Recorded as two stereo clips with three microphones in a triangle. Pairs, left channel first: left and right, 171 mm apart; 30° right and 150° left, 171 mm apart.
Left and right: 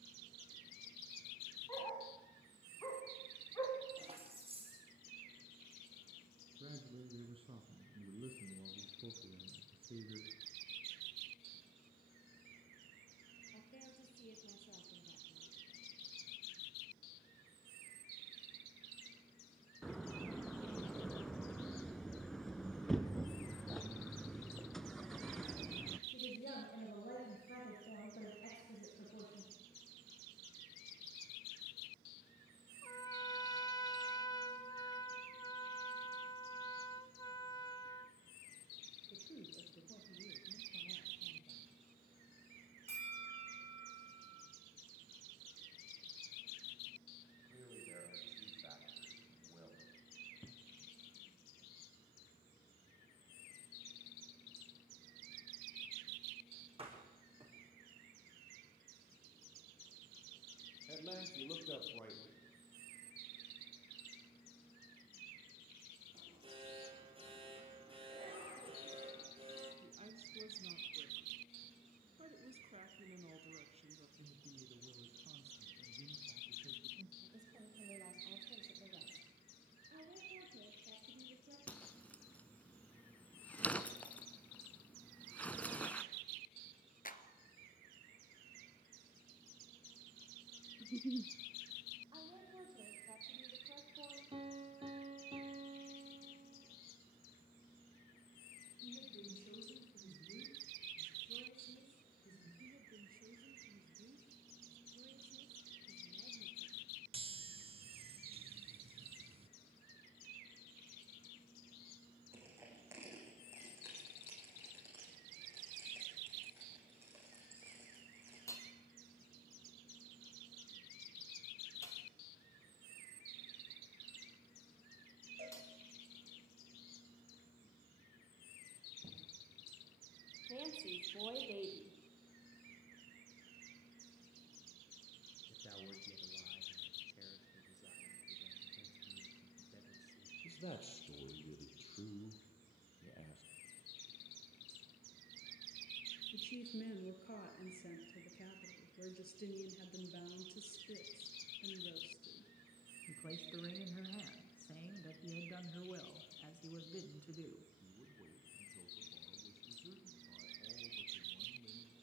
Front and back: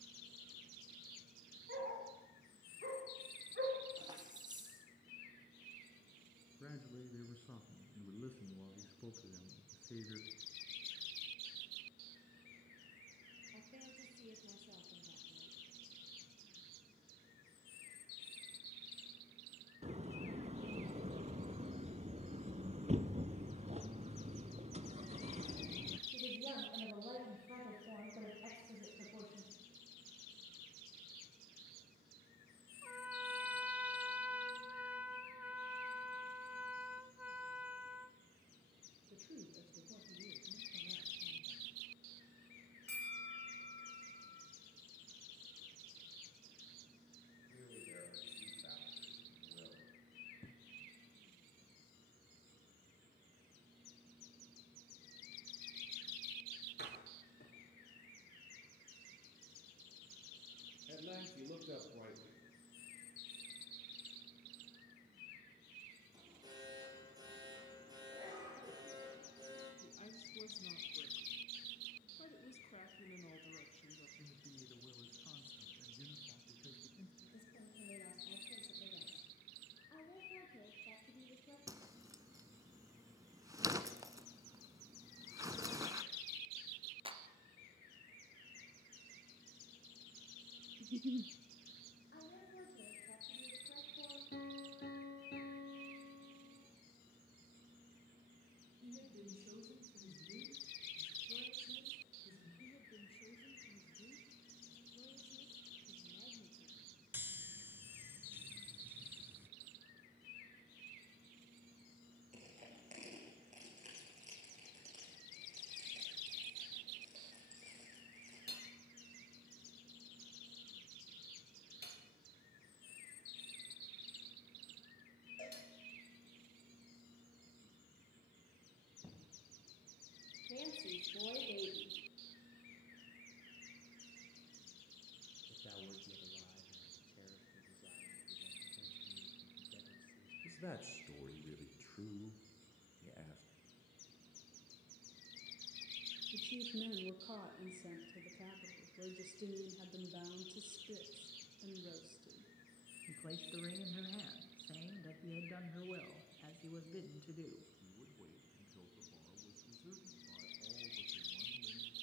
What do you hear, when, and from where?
1.7 s a dog barking: 160° left, 6.5 m
4.0 s keys jangling: 145° right, 5 m
6.6 s a man speaking: 105° right, 2.0 m
13.5 s a woman speaking: 115° left, 4 m
19.8 s a door slam: straight behind, 1.0 m
26.1 s a woman speaking: 100° left, 7.5 m
32.8 s a trumpet: 85° left, 1.1 m
39.1 s a woman speaking: 135° left, 3.5 m
42.9 s a bell: 40° right, 7 m
47.5 s a man speaking: 20° right, 8 m
50.4 s an explosion: 15° left, 1.6 m
56.8 s a door slam: 35° right, 7 m
60.9 s a man speaking: 170° left, 4.5 m
66.1 s an alarm: 145° right, 5.5 m
69.8 s a woman speaking: 60° right, 2 m
74.2 s a man speaking: 105° right, 2 m
77.2 s a woman speaking: 25° right, 5 m
79.9 s a woman speaking: 95° right, 3 m
81.7 s a whoosh: 155° left, 1.1 m
87.0 s a clap: 100° left, 1.4 m
90.8 s a giggle: 170° left, 0.6 m
92.1 s a woman speaking: 30° right, 6 m
94.3 s a piano: 35° right, 3 m
98.8 s a woman speaking: 125° left, 8 m
102.6 s a woman speaking: 80° right, 2.5 m
107.1 s a chime: 135° right, 0.5 m
112.3 s crushing: 165° right, 8.5 m
118.5 s hammering: 160° left, 3 m
125.4 s a cowbell: 70° right, 5.5 m
129.0 s an explosion: 130° right, 9 m
130.5 s a woman speaking: 10° right, 3.5 m
135.5 s a man speaking: 25° left, 2.5 m
140.4 s a man speaking: 45° left, 2 m
146.3 s a woman speaking: 90° left, 2.5 m
153.1 s a man speaking: 30° left, 1.4 m
157.8 s a man speaking: 125° right, 1.6 m